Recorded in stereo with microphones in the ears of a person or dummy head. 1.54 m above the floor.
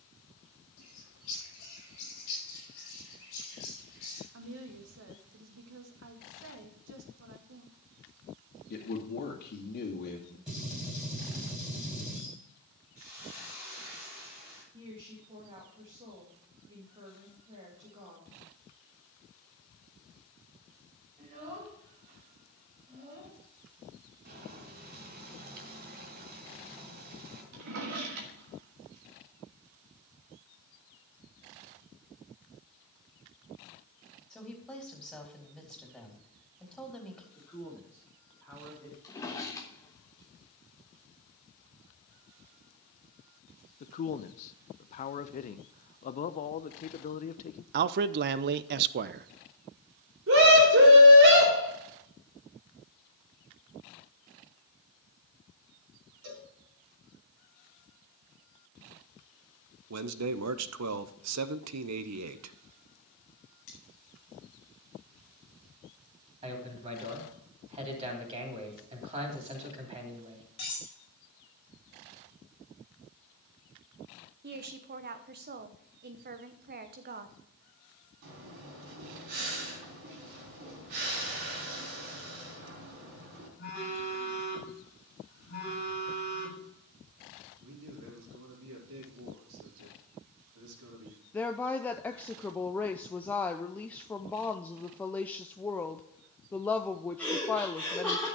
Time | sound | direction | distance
0.8 | a bird | 50° left (ahead or behind) | 4.5 m
4.3 | a woman speaking | 60° right (ahead or behind) | 1.6 m
8.7 | a man speaking | 60° left (ahead or behind) | 1.8 m
10.5 | a gunshot | 5° right (ahead or behind) | 6.5 m
12.9 | a hiss | 5° right (ahead or behind) | 4.5 m
14.7 | a woman speaking | 25° right (ahead or behind) | 2.5 m
21.2 | a child speaking | 30° right (ahead or behind) | 3.5 m
24.2 | boiling | 60° right (ahead or behind) | 3 m
27.5 | a drawer | 55° right (ahead or behind) | 1.3 m
34.3 | a woman speaking | 10° left (ahead or behind) | 3 m
37.4 | a man speaking | 10° left (ahead or behind) | 4.5 m
39.0 | a drawer | 15° left (ahead or behind) | 1.1 m
43.8 | a man speaking | 45° left (ahead or behind) | 0.6 m
47.7 | a man speaking | 60° right (ahead or behind) | 0.5 m
50.3 | a scream | 55° right (ahead or behind) | 3.5 m
56.2 | a cowbell | 55° right (ahead or behind) | 3 m
59.9 | a man speaking | 75° right (ahead or behind) | 0.8 m
63.7 | cutlery clinking | 35° left (ahead or behind) | 2.5 m
66.4 | a man speaking | 30° right (ahead or behind) | 2.5 m
70.6 | cutlery clinking | 25° left (ahead or behind) | 4 m
74.4 | a woman speaking | 45° right (ahead or behind) | 1.0 m
78.2 | breathing | 70° right (ahead or behind) | 3.5 m
83.6 | a phone buzzing | 45° left (ahead or behind) | 3.5 m
87.6 | a man speaking | 85° right | 3 m
91.3 | a woman speaking | 15° left (ahead or behind) | 0.5 m
97.2 | laughter | centre (ahead or behind) | 3.5 m